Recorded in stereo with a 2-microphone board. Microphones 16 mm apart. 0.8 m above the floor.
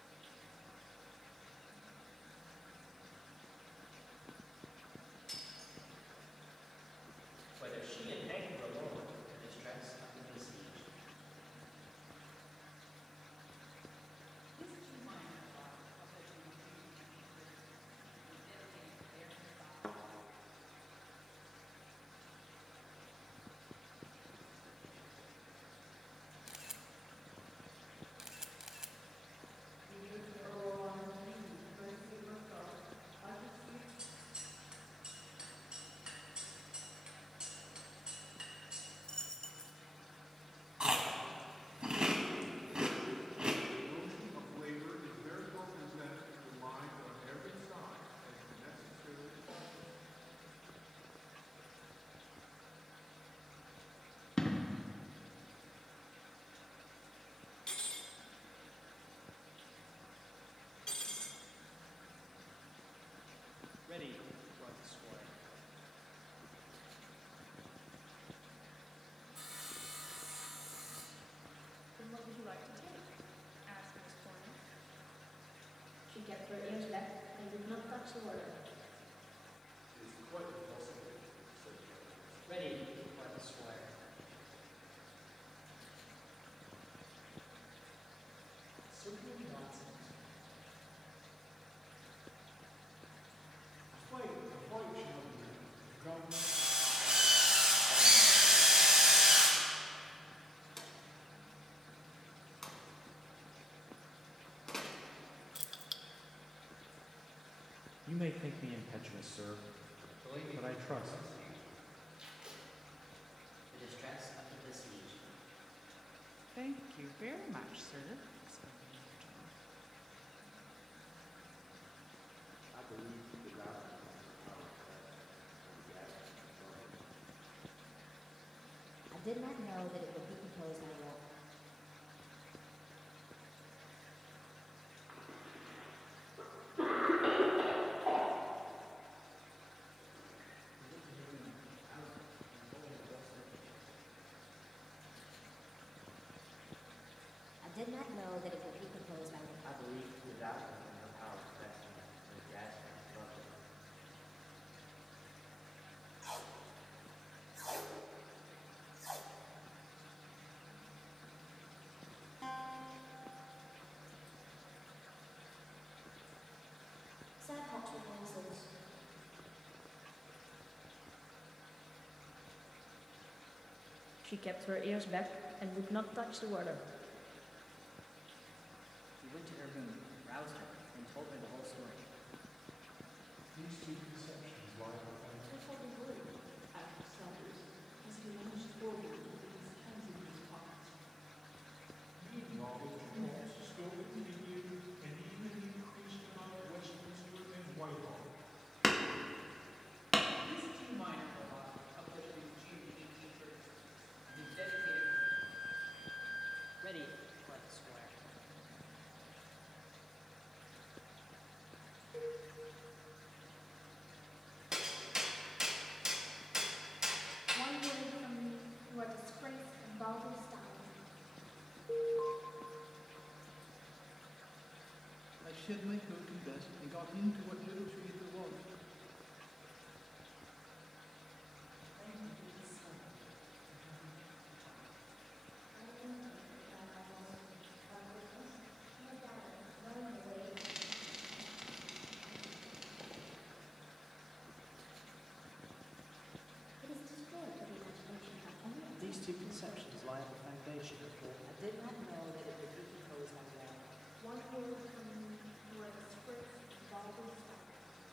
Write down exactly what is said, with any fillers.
Whether she and Hank were alone to distress under the siege. These two minor thoughts of the ready for the square. Then what would you like to take? Asked Miss Corner. She kept her ears back and did not touch the water. It is quite impossible, said she. Ready for the square. Certainly nonsense. Fight, the fight, children. The government. You may think me impetuous, sir, but I trust. The distress after the siege. Thank you very much, sir. I believe the God. I did not know that it would decompose my will. I did not know that it would decompose my will. I believe the God in her power of protection and gas and corruption. Sad hot proposals. She kept her ears back and would not touch the water. He went to her room, roused her, and told her the whole story. These two conceptions lie behind. What have we heard? Asked Sanders, as he managed forward with his hands in his pockets. Meanwhile, Charles still continued and even increased about Westminster and Whitehall. These two minor thoughts of the June eighteenth and dedicated, ready for the square. One word from me, you are disgraced and baldly styled. I shed my coat and vest and got into what little tree there was. These two conceptions lie at the foundation of all. I did not know that it would decompose my will. One word from you, you are the script of all these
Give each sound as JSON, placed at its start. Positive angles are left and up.
{"t": 5.3, "sound": "breaking glass", "side_deg": 20, "distance_m": 5.0}
{"t": 7.6, "sound": "a man speaking", "side_deg": 40, "distance_m": 3.5}
{"t": 9.3, "sound": "a man speaking", "side_deg": -40, "distance_m": 3.0}
{"t": 14.5, "sound": "a woman speaking", "side_deg": 20, "distance_m": 3.5}
{"t": 19.8, "sound": "a thud", "side_deg": 55, "distance_m": 1.1}
{"t": 26.5, "sound": "a camera shutter", "side_deg": -35, "distance_m": 0.7}
{"t": 29.9, "sound": "a woman speaking", "side_deg": -75, "distance_m": 5.0}
{"t": 33.9, "sound": "scissors", "side_deg": -65, "distance_m": 2.5}
{"t": 39.0, "sound": "a dropped coin", "side_deg": 60, "distance_m": 1.1}
{"t": 40.8, "sound": "chewing", "side_deg": -65, "distance_m": 1.4}
{"t": 43.8, "sound": "a man speaking", "side_deg": -35, "distance_m": 3.0}
{"t": 49.5, "sound": "a snare drum", "side_deg": -75, "distance_m": 2.5}
{"t": 54.4, "sound": "an explosion", "side_deg": 50, "distance_m": 0.9}
{"t": 57.7, "sound": "cutlery clinking", "side_deg": 70, "distance_m": 1.0}
{"t": 63.9, "sound": "a man speaking", "side_deg": -60, "distance_m": 1.3}
{"t": 69.3, "sound": "sawing", "side_deg": -30, "distance_m": 1.2}
{"t": 72.0, "sound": "a woman speaking", "side_deg": -5, "distance_m": 1.3}
{"t": 76.1, "sound": "a woman speaking", "side_deg": -20, "distance_m": 3.0}
{"t": 79.9, "sound": "a man speaking", "side_deg": 10, "distance_m": 3.0}
{"t": 82.5, "sound": "a man speaking", "side_deg": 85, "distance_m": 4.5}
{"t": 88.9, "sound": "a man speaking", "side_deg": -20, "distance_m": 4.0}
{"t": 93.9, "sound": "a man speaking", "side_deg": -15, "distance_m": 4.5}
{"t": 96.3, "sound": "a drill", "side_deg": -70, "distance_m": 3.5}
{"t": 100.8, "sound": "a drawer", "side_deg": 30, "distance_m": 1.8}
{"t": 105.5, "sound": "keys jangling", "side_deg": -15, "distance_m": 0.5}
{"t": 108.1, "sound": "a man speaking", "side_deg": -35, "distance_m": 0.7}
{"t": 110.2, "sound": "a man speaking", "side_deg": 25, "distance_m": 3.0}
{"t": 112.2, "sound": "tape being pulled", "side_deg": -70, "distance_m": 1.9}
{"t": 113.7, "sound": "a man speaking", "side_deg": -15, "distance_m": 3.5}
{"t": 116.6, "sound": "a woman speaking", "side_deg": -50, "distance_m": 0.8}
{"t": 122.7, "sound": "a man speaking", "side_deg": 40, "distance_m": 1.6}
{"t": 129.1, "sound": "a woman speaking", "side_deg": 35, "distance_m": 0.8}
{"t": 135.1, "sound": "a cough", "side_deg": -60, "distance_m": 2.5}
{"t": 140.8, "sound": "a man speaking", "side_deg": 75, "distance_m": 3.0}
{"t": 147.6, "sound": "a woman speaking", "side_deg": -15, "distance_m": 1.1}
{"t": 149.6, "sound": "a man speaking", "side_deg": 45, "distance_m": 2.5}
{"t": 156.2, "sound": "tape being pulled", "side_deg": 5, "distance_m": 1.2}
{"t": 162.4, "sound": "a guitar", "side_deg": 15, "distance_m": 1.3}
{"t": 167.4, "sound": "a woman speaking", "side_deg": 30, "distance_m": 4.0}
{"t": 174.2, "sound": "a woman speaking", "side_deg": -10, "distance_m": 0.7}
{"t": 179.2, "sound": "a man speaking", "side_deg": 5, "distance_m": 1.5}
{"t": 183.6, "sound": "a man speaking", "side_deg": 45, "distance_m": 3.5}
{"t": 185.5, "sound": "a woman speaking", "side_deg": -30, "distance_m": 3.5}
{"t": 192.2, "sound": "a man speaking", "side_deg": -20, "distance_m": 3.5}
{"t": 198.8, "sound": "hammering", "side_deg": 0, "distance_m": 0.9}
{"t": 200.4, "sound": "a woman speaking", "side_deg": -50, "distance_m": 3.5}
{"t": 204.3, "sound": "a flute", "side_deg": -30, "distance_m": 3.5}
{"t": 206.8, "sound": "a man speaking", "side_deg": 35, "distance_m": 1.2}
{"t": 212.1, "sound": "a cowbell", "side_deg": -10, "distance_m": 1.3}
{"t": 214.7, "sound": "hammering", "side_deg": -40, "distance_m": 1.0}
{"t": 217.5, "sound": "a woman speaking", "side_deg": 40, "distance_m": 2.5}
{"t": 221.9, "sound": "an alarm", "side_deg": 40, "distance_m": 1.9}
{"t": 225.4, "sound": "a man speaking", "side_deg": 25, "distance_m": 1.1}
{"t": 231.8, "sound": "a woman speaking", "side_deg": -15, "distance_m": 3.5}
{"t": 235.7, "sound": "a woman speaking", "side_deg": -65, "distance_m": 4.5}
{"t": 240.6, "sound": "frying", "side_deg": -45, "distance_m": 1.1}
{"t": 246.8, "sound": "a woman speaking", "side_deg": 10, "distance_m": 1.4}
{"t": 249.0, "sound": "a man speaking", "side_deg": -20, "distance_m": 1.2}
{"t": 251.4, "sound": "a woman speaking", "side_deg": -55, "distance_m": 1.6}
{"t": 254.2, "sound": "a woman speaking", "side_deg": 70, "distance_m": 3.0}